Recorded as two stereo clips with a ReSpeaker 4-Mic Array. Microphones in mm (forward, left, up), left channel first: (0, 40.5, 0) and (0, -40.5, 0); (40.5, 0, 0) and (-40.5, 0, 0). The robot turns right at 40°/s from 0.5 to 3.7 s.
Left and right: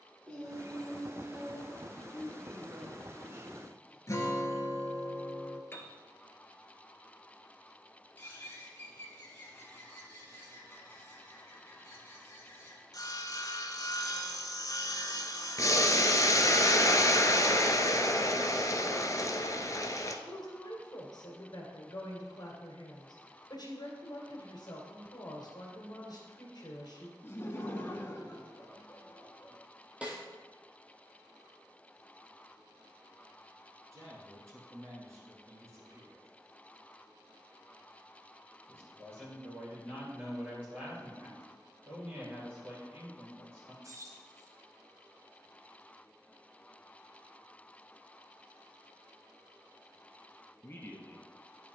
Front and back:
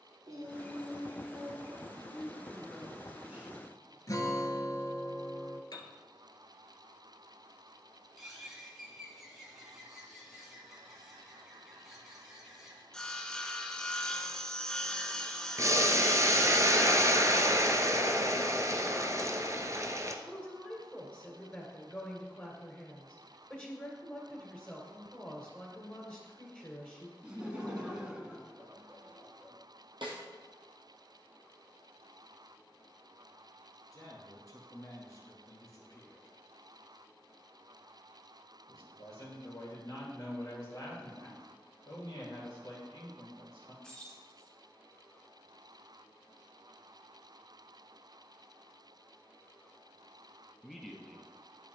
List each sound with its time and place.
0.2 s singing: 160° left, 2.5 m; by 1.7 s 155° right, 2.5 m
1.8 s a woman speaking: straight behind, 1.3 m; by 4.0 s 105° right, 1.3 m
4.1 s a guitar: 40° left, 1.1 m
5.7 s a piano: 25° left, 1.0 m
8.2 s a bird: 95° left, 1.5 m
12.9 s sawing: 80° left, 0.7 m
15.6 s boiling: 135° left, 0.7 m
20.2 s a woman speaking: 70° left, 2 m
27.2 s laughter: 115° left, 1.1 m
30.0 s a snare drum: 165° right, 1.5 m
33.9 s a man speaking: 45° right, 2.5 m
38.7 s a man speaking: 30° right, 3 m
43.8 s keys jangling: 75° right, 1.4 m
50.6 s a man speaking: 90° left, 1.1 m